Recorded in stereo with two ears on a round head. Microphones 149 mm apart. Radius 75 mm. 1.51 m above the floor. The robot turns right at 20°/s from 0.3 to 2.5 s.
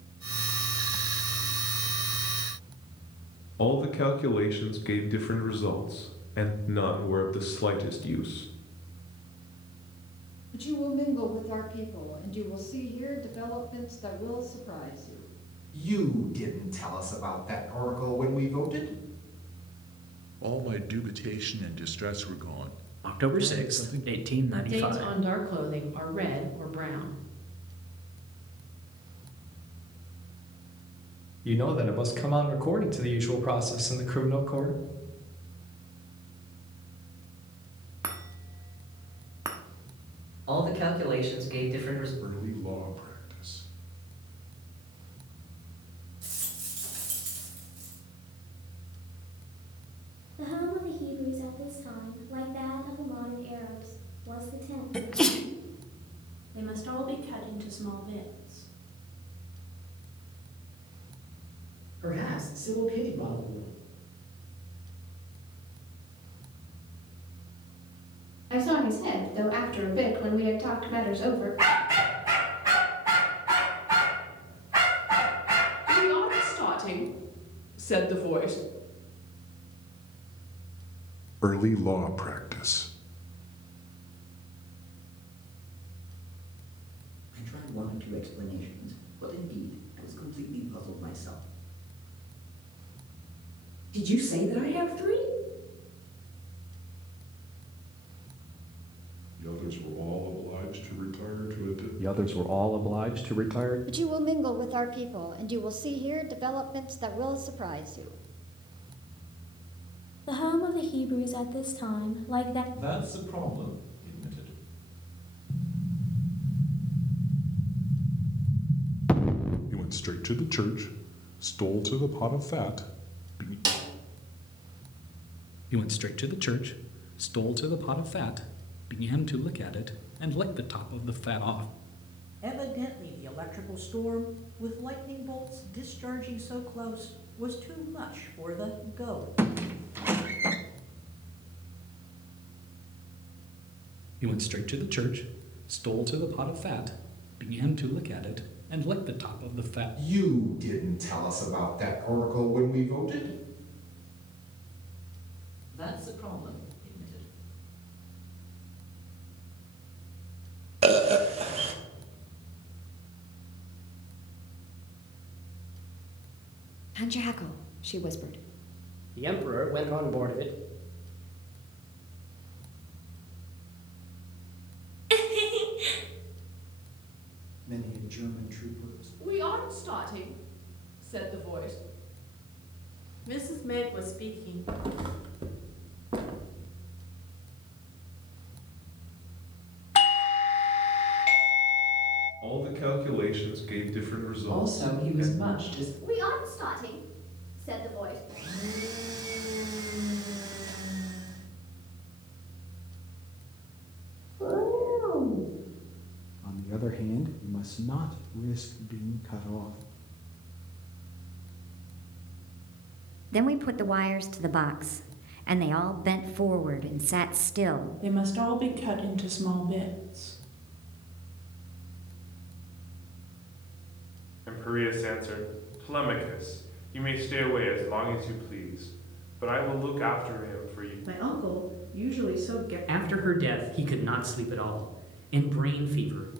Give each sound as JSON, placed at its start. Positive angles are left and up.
{"t": 3.6, "sound": "a man speaking", "side_deg": 65, "distance_m": 0.7}
{"t": 10.5, "sound": "a woman speaking", "side_deg": 35, "distance_m": 2.5}
{"t": 15.7, "sound": "a man speaking", "side_deg": 5, "distance_m": 4.5}
{"t": 20.4, "sound": "a man speaking", "side_deg": -70, "distance_m": 0.7}
{"t": 23.0, "sound": "a man speaking", "side_deg": -75, "distance_m": 0.9}
{"t": 24.7, "sound": "a woman speaking", "side_deg": -45, "distance_m": 1.7}
{"t": 31.4, "sound": "a man speaking", "side_deg": 0, "distance_m": 1.6}
{"t": 38.0, "sound": "a chime", "side_deg": -20, "distance_m": 1.1}
{"t": 40.5, "sound": "a man speaking", "side_deg": -60, "distance_m": 4.0}
{"t": 42.2, "sound": "a man speaking", "side_deg": -30, "distance_m": 1.6}
{"t": 46.2, "sound": "a rattle", "side_deg": -65, "distance_m": 4.0}
{"t": 50.4, "sound": "a woman speaking", "side_deg": -45, "distance_m": 1.2}
{"t": 54.9, "sound": "a sneeze", "side_deg": 5, "distance_m": 1.2}
{"t": 56.5, "sound": "a woman speaking", "side_deg": -75, "distance_m": 3.5}
{"t": 62.0, "sound": "a man speaking", "side_deg": -55, "distance_m": 4.5}
{"t": 68.5, "sound": "a woman speaking", "side_deg": -30, "distance_m": 4.5}
{"t": 71.6, "sound": "a dog barking", "side_deg": -20, "distance_m": 3.5}
{"t": 75.9, "sound": "a woman speaking", "side_deg": 45, "distance_m": 1.9}
{"t": 81.4, "sound": "a man speaking", "side_deg": 15, "distance_m": 0.6}
{"t": 87.3, "sound": "a man speaking", "side_deg": -75, "distance_m": 3.5}
{"t": 93.9, "sound": "a woman speaking", "side_deg": -75, "distance_m": 3.0}
{"t": 99.4, "sound": "a man speaking", "side_deg": -75, "distance_m": 2.0}
{"t": 102.0, "sound": "a man speaking", "side_deg": -5, "distance_m": 0.6}
{"t": 103.9, "sound": "a woman speaking", "side_deg": -30, "distance_m": 0.7}
{"t": 110.3, "sound": "a woman speaking", "side_deg": 25, "distance_m": 1.1}
{"t": 112.7, "sound": "a man speaking", "side_deg": -10, "distance_m": 3.0}
{"t": 115.5, "sound": "an explosion", "side_deg": 5, "distance_m": 0.6}
{"t": 119.7, "sound": "a man speaking", "side_deg": 20, "distance_m": 0.6}
{"t": 123.7, "sound": "a snare drum", "side_deg": -25, "distance_m": 1.4}
{"t": 125.7, "sound": "a man speaking", "side_deg": 75, "distance_m": 0.6}
{"t": 132.4, "sound": "a man speaking", "side_deg": -15, "distance_m": 1.2}
{"t": 139.4, "sound": "a squeak", "side_deg": -10, "distance_m": 0.5}
{"t": 144.2, "sound": "a man speaking", "side_deg": -55, "distance_m": 0.9}
{"t": 150.0, "sound": "a man speaking", "side_deg": -65, "distance_m": 3.5}
{"t": 155.7, "sound": "a man speaking", "side_deg": 5, "distance_m": 4.5}
{"t": 160.8, "sound": "a bird", "side_deg": -35, "distance_m": 0.9}
{"t": 166.9, "sound": "a woman speaking", "side_deg": 40, "distance_m": 0.7}
{"t": 169.2, "sound": "a man speaking", "side_deg": -20, "distance_m": 1.0}
{"t": 175.1, "sound": "a giggle", "side_deg": -35, "distance_m": 1.1}
{"t": 177.7, "sound": "a man speaking", "side_deg": -60, "distance_m": 2.5}
{"t": 179.2, "sound": "a woman speaking", "side_deg": -30, "distance_m": 2.5}
{"t": 183.3, "sound": "a woman speaking", "side_deg": 60, "distance_m": 1.9}
{"t": 184.7, "sound": "a thud", "side_deg": -30, "distance_m": 0.8}
{"t": 189.9, "sound": "a doorbell", "side_deg": 35, "distance_m": 0.5}
{"t": 192.4, "sound": "a man speaking", "side_deg": -60, "distance_m": 3.0}
{"t": 194.5, "sound": "a woman speaking", "side_deg": -40, "distance_m": 4.5}
{"t": 196.0, "sound": "a woman speaking", "side_deg": -10, "distance_m": 4.0}
{"t": 198.3, "sound": "a blender", "side_deg": -20, "distance_m": 0.7}
{"t": 204.4, "sound": "a cat meowing", "side_deg": -5, "distance_m": 3.5}
{"t": 206.4, "sound": "a man speaking", "side_deg": 25, "distance_m": 0.6}
{"t": 213.3, "sound": "a woman speaking", "side_deg": -60, "distance_m": 0.6}
{"t": 218.0, "sound": "a woman speaking", "side_deg": -40, "distance_m": 1.4}
{"t": 224.5, "sound": "a man speaking", "side_deg": 10, "distance_m": 2.5}
{"t": 231.1, "sound": "a woman speaking", "side_deg": -70, "distance_m": 1.3}
{"t": 232.9, "sound": "a man speaking", "side_deg": -75, "distance_m": 1.5}